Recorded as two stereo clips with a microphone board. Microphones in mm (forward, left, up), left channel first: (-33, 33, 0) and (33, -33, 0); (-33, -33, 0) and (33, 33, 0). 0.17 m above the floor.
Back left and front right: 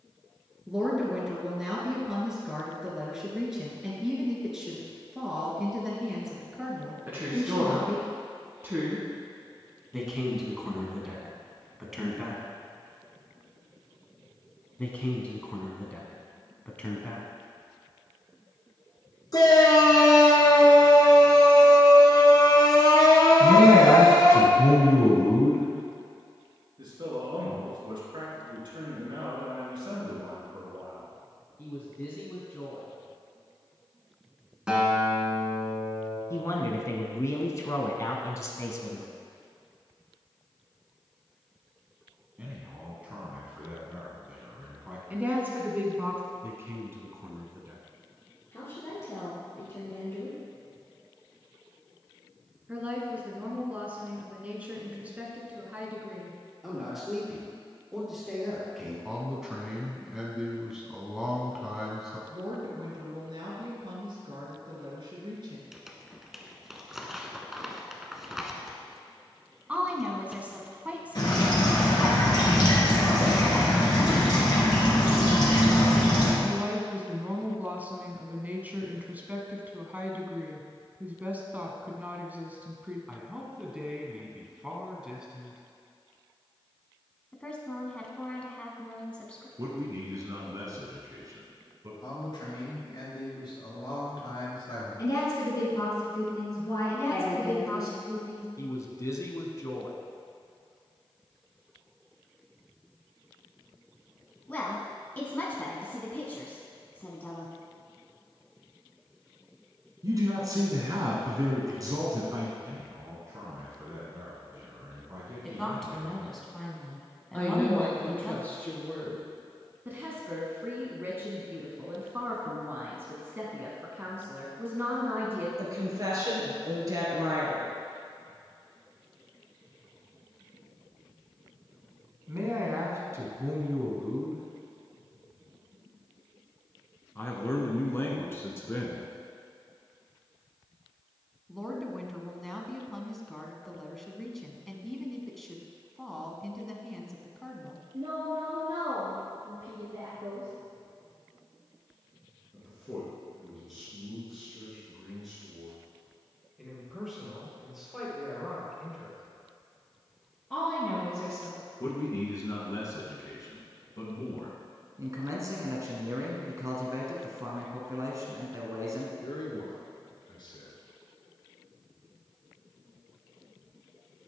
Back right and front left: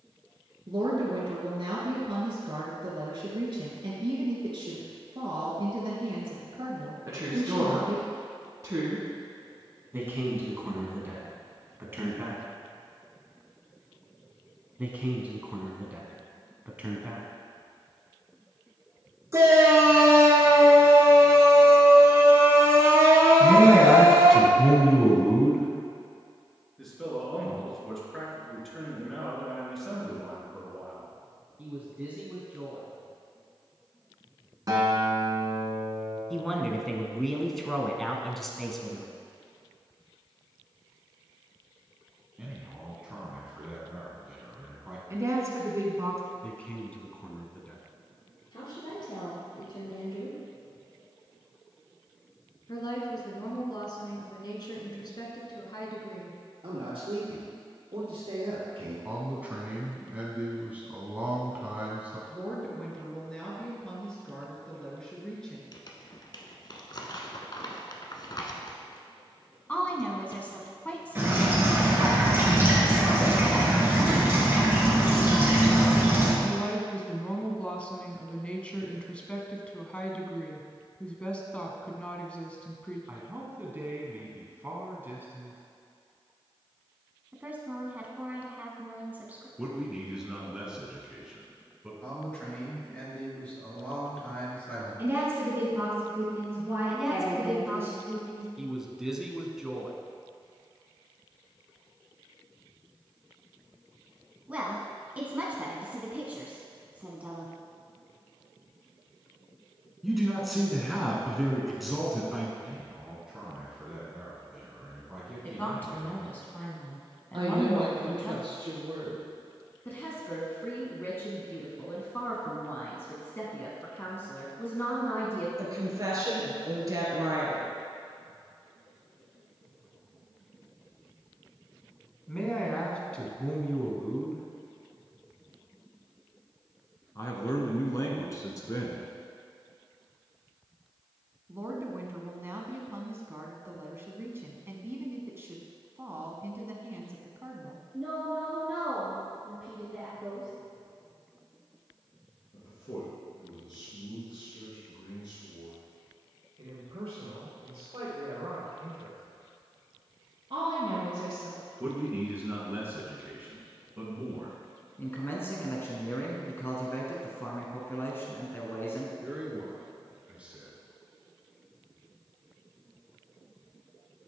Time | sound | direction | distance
0.7 | a woman speaking | 40° left | 2.5 m
7.1 | a woman speaking | 10° left | 2 m
9.9 | a man speaking | 35° left | 1.8 m
14.8 | a man speaking | 90° left | 1.0 m
19.3 | a shout | 100° left | 2 m
23.4 | a man speaking | 145° left | 1.5 m
26.8 | a man speaking | 45° right | 3 m
31.6 | a man speaking | 100° left | 1.4 m
34.7 | a guitar | 30° left | 1.7 m
36.3 | a man speaking | 140° left | 1.2 m
42.4 | a man speaking | 5° right | 1.5 m
45.1 | a woman speaking | 15° left | 1.5 m
46.4 | a man speaking | 70° right | 1.1 m
48.5 | a woman speaking | 165° right | 3 m
52.7 | a woman speaking | 115° right | 1.7 m
56.6 | a man speaking | 45° left | 3 m
59.0 | a man speaking | 25° left | 1.2 m
62.3 | a woman speaking | 55° right | 2.5 m
65.7 | crumpling | 130° right | 0.9 m
69.7 | a woman speaking | 85° right | 1.1 m
71.2 | dripping | 105° left | 2.5 m
76.4 | a woman speaking | 75° right | 1.0 m
83.1 | a man speaking | 25° left | 1.4 m
87.3 | a woman speaking | 80° left | 1.2 m
89.6 | a man speaking | 30° right | 1.5 m
92.0 | a man speaking | 155° left | 3 m
95.0 | a woman speaking | 105° left | 2.5 m
96.9 | a woman speaking | 125° left | 1.7 m
98.6 | a man speaking | 130° left | 1.2 m
104.5 | a woman speaking | 95° left | 1.1 m
110.0 | a man speaking | 45° right | 1.3 m
112.6 | a man speaking | 30° right | 1.7 m
115.4 | a woman speaking | 140° right | 1.6 m
117.3 | a woman speaking | 70° left | 2.5 m
119.8 | a woman speaking | 90° right | 1.2 m
125.6 | a woman speaking | straight ahead | 2.5 m
132.3 | a man speaking | 65° right | 1.4 m
137.2 | a man speaking | 170° right | 1.4 m
141.5 | a woman speaking | 50° left | 1.0 m
147.9 | a woman speaking | 30° right | 1.9 m
152.5 | a man speaking | 130° right | 2.5 m
156.6 | a man speaking | 40° left | 3 m
160.5 | a woman speaking | 70° left | 3 m
161.8 | a man speaking | 100° left | 2 m
165.0 | a man speaking | 80° right | 1.4 m
169.2 | a man speaking | 120° left | 1.8 m